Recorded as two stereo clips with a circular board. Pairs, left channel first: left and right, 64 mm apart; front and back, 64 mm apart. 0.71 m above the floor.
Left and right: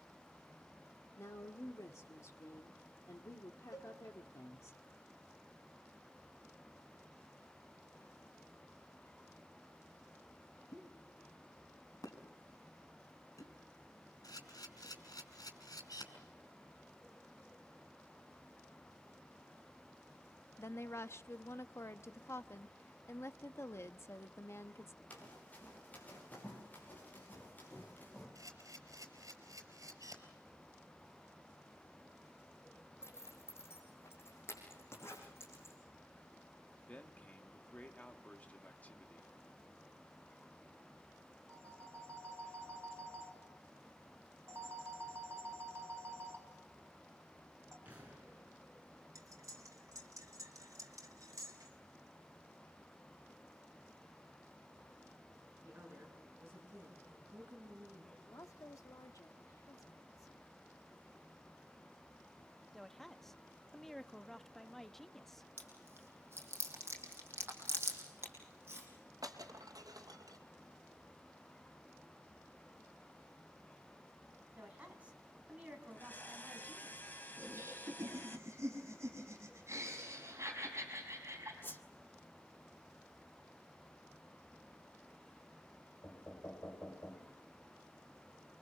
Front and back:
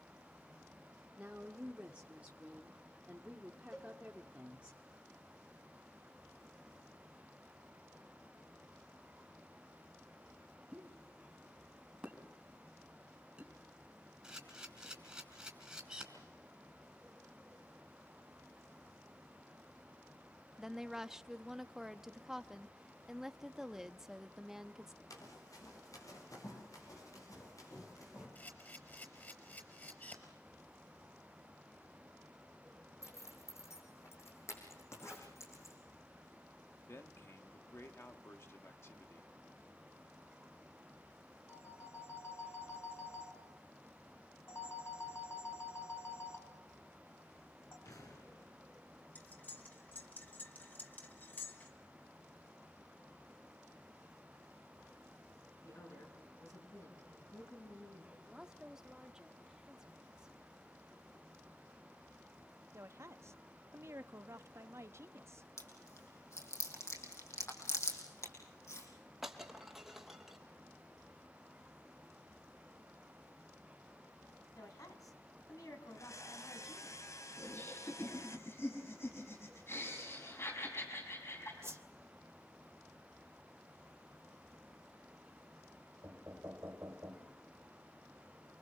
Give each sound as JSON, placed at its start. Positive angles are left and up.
{"t": 1.1, "sound": "a woman speaking", "azimuth_deg": 115, "distance_m": 1.7}
{"t": 3.7, "sound": "a cowbell", "azimuth_deg": 85, "distance_m": 4.5}
{"t": 10.7, "sound": "a pop", "azimuth_deg": 105, "distance_m": 4.5}
{"t": 14.2, "sound": "a camera shutter", "azimuth_deg": 100, "distance_m": 5.5}
{"t": 20.6, "sound": "a woman speaking", "azimuth_deg": 100, "distance_m": 0.8}
{"t": 25.1, "sound": "running footsteps", "azimuth_deg": 25, "distance_m": 8.0}
{"t": 28.4, "sound": "a camera shutter", "azimuth_deg": -60, "distance_m": 4.5}
{"t": 33.0, "sound": "a zipper", "azimuth_deg": 40, "distance_m": 6.5}
{"t": 36.9, "sound": "a man speaking", "azimuth_deg": 30, "distance_m": 1.4}
{"t": 41.5, "sound": "a phone ringing", "azimuth_deg": -45, "distance_m": 4.5}
{"t": 47.9, "sound": "an explosion", "azimuth_deg": -25, "distance_m": 6.5}
{"t": 49.1, "sound": "cutlery clinking", "azimuth_deg": -60, "distance_m": 3.0}
{"t": 55.6, "sound": "a woman speaking", "azimuth_deg": -35, "distance_m": 8.0}
{"t": 58.3, "sound": "a woman speaking", "azimuth_deg": 105, "distance_m": 1.2}
{"t": 62.7, "sound": "a woman speaking", "azimuth_deg": 175, "distance_m": 0.6}
{"t": 65.6, "sound": "chewing", "azimuth_deg": -40, "distance_m": 5.5}
{"t": 69.2, "sound": "breaking glass", "azimuth_deg": -90, "distance_m": 2.5}
{"t": 74.5, "sound": "a woman speaking", "azimuth_deg": -20, "distance_m": 4.5}
{"t": 75.9, "sound": "a blender", "azimuth_deg": 30, "distance_m": 2.5}
{"t": 77.4, "sound": "laughter", "azimuth_deg": -50, "distance_m": 5.0}
{"t": 81.6, "sound": "a whoosh", "azimuth_deg": 145, "distance_m": 1.8}
{"t": 86.0, "sound": "knocking", "azimuth_deg": 140, "distance_m": 3.5}